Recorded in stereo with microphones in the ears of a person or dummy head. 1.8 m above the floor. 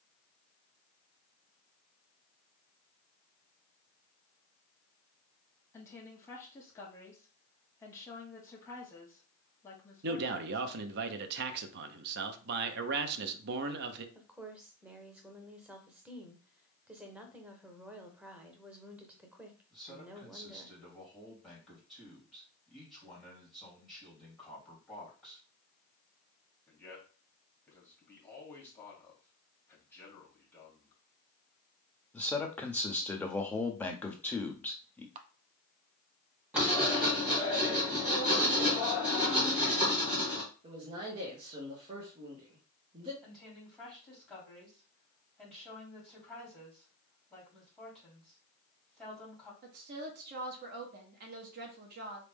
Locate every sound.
5.7 s a woman speaking: 10° left (ahead or behind), 1.4 m
10.0 s a man speaking: 65° right (ahead or behind), 0.7 m
14.2 s a woman speaking: centre (ahead or behind), 0.5 m
19.7 s a man speaking: 5° right (ahead or behind), 3.5 m
26.7 s a man speaking: 5° left (ahead or behind), 2.5 m
32.1 s a man speaking: 5° left (ahead or behind), 0.7 m
35.1 s a camera shutter: 40° right (ahead or behind), 0.6 m
36.5 s writing: 15° right (ahead or behind), 2.5 m
40.6 s a man speaking: 35° right (ahead or behind), 1.4 m
43.2 s a woman speaking: 5° right (ahead or behind), 3 m
49.6 s a woman speaking: 55° right (ahead or behind), 1.1 m